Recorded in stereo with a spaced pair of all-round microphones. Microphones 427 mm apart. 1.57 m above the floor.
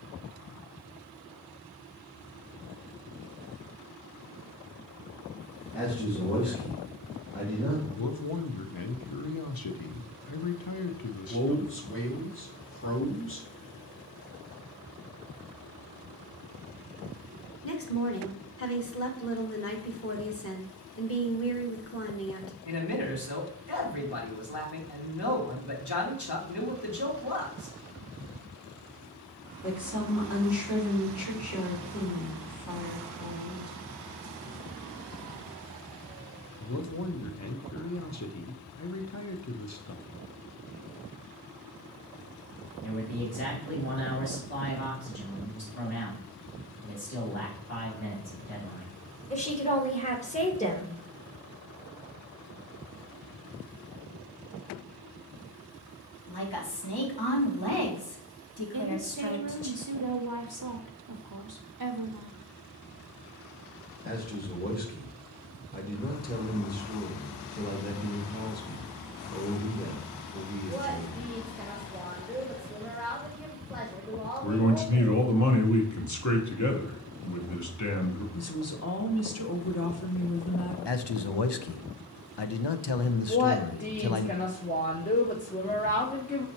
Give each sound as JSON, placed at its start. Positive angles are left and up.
{"t": 5.7, "sound": "a man speaking", "side_deg": 25, "distance_m": 1.9}
{"t": 7.9, "sound": "a man speaking", "side_deg": 60, "distance_m": 0.6}
{"t": 11.3, "sound": "a man speaking", "side_deg": 30, "distance_m": 1.2}
{"t": 17.6, "sound": "a woman speaking", "side_deg": 35, "distance_m": 1.1}
{"t": 22.6, "sound": "a man speaking", "side_deg": 80, "distance_m": 1.7}
{"t": 29.6, "sound": "a woman speaking", "side_deg": 45, "distance_m": 2.5}
{"t": 36.6, "sound": "a man speaking", "side_deg": 40, "distance_m": 0.7}
{"t": 42.8, "sound": "a man speaking", "side_deg": 40, "distance_m": 2.5}
{"t": 49.3, "sound": "a woman speaking", "side_deg": 15, "distance_m": 1.2}
{"t": 56.3, "sound": "a woman speaking", "side_deg": 70, "distance_m": 1.3}
{"t": 58.7, "sound": "a woman speaking", "side_deg": -55, "distance_m": 0.6}
{"t": 64.0, "sound": "a man speaking", "side_deg": 25, "distance_m": 1.4}
{"t": 70.7, "sound": "a woman speaking", "side_deg": 0, "distance_m": 1.0}
{"t": 74.4, "sound": "a man speaking", "side_deg": 45, "distance_m": 0.9}
{"t": 78.3, "sound": "a woman speaking", "side_deg": 40, "distance_m": 0.8}
{"t": 80.8, "sound": "a man speaking", "side_deg": 85, "distance_m": 0.6}
{"t": 83.3, "sound": "a woman speaking", "side_deg": 20, "distance_m": 0.6}